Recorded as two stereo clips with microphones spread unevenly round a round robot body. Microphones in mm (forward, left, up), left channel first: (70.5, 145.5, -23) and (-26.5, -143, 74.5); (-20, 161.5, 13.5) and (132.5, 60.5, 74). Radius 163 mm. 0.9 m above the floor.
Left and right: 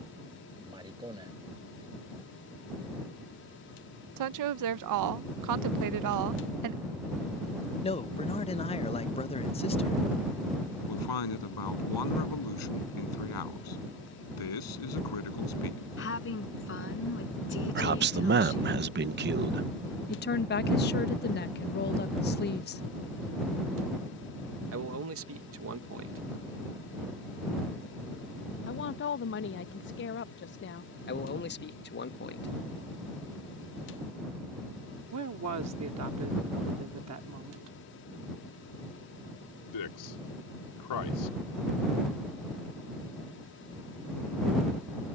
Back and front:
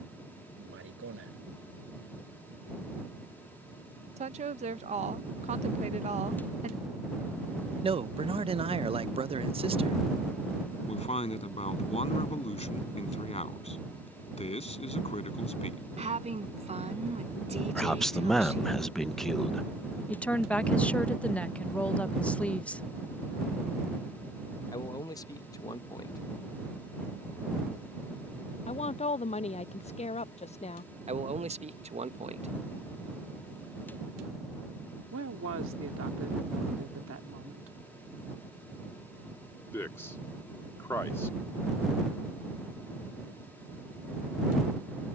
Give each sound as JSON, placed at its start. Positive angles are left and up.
{"t": 0.6, "sound": "a man speaking", "azimuth_deg": -30}
{"t": 4.2, "sound": "a woman speaking", "azimuth_deg": -95}
{"t": 7.8, "sound": "a man speaking", "azimuth_deg": 40}
{"t": 10.9, "sound": "a man speaking", "azimuth_deg": 90}
{"t": 16.0, "sound": "a woman speaking", "azimuth_deg": 20}
{"t": 17.8, "sound": "a man speaking", "azimuth_deg": -170}
{"t": 20.1, "sound": "a woman speaking", "azimuth_deg": 85}
{"t": 24.7, "sound": "a man speaking", "azimuth_deg": -165}
{"t": 28.7, "sound": "a woman speaking", "azimuth_deg": 105}
{"t": 31.1, "sound": "a man speaking", "azimuth_deg": 30}
{"t": 35.1, "sound": "a woman speaking", "azimuth_deg": -65}
{"t": 39.7, "sound": "a man speaking", "azimuth_deg": 75}